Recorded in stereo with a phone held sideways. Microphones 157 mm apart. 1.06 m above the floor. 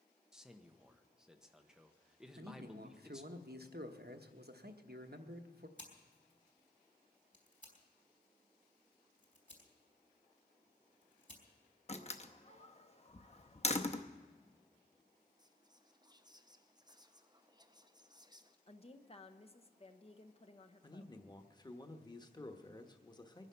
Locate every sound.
0.3 s a man speaking: 5° right (ahead or behind), 1.0 m
2.4 s a man speaking: 75° right (ahead or behind), 1.1 m
5.8 s scissors: 50° left (ahead or behind), 3.5 m
11.9 s a door slam: 40° left (ahead or behind), 0.8 m
15.4 s whispering: 25° right (ahead or behind), 0.7 m
18.7 s a woman speaking: 35° left (ahead or behind), 0.8 m
20.8 s a man speaking: 25° left (ahead or behind), 1.0 m